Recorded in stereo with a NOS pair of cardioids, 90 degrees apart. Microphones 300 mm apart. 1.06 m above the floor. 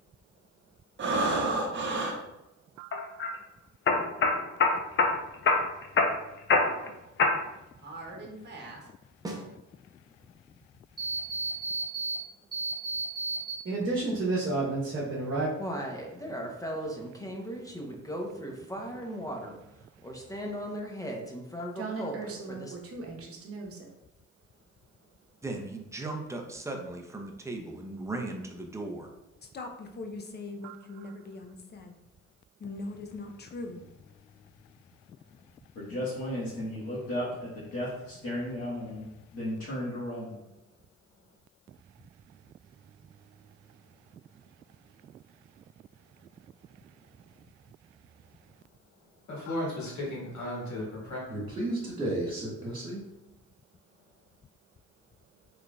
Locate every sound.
1.0 s breathing: 40° right, 0.8 m
2.9 s hammering: 45° left, 0.6 m
7.8 s a woman speaking: 35° right, 1.1 m
9.2 s a snare drum: 10° right, 0.7 m
11.0 s an alarm clock: 15° right, 1.4 m
13.7 s a man speaking: 40° right, 1.0 m
15.6 s a woman speaking: 10° left, 0.7 m
21.8 s a woman speaking: 50° right, 0.9 m
25.4 s a man speaking: 10° right, 0.6 m
29.4 s a woman speaking: 35° left, 0.6 m
35.8 s a man speaking: 55° left, 1.4 m
49.3 s a man speaking: 70° left, 1.8 m
51.3 s a man speaking: 15° right, 1.9 m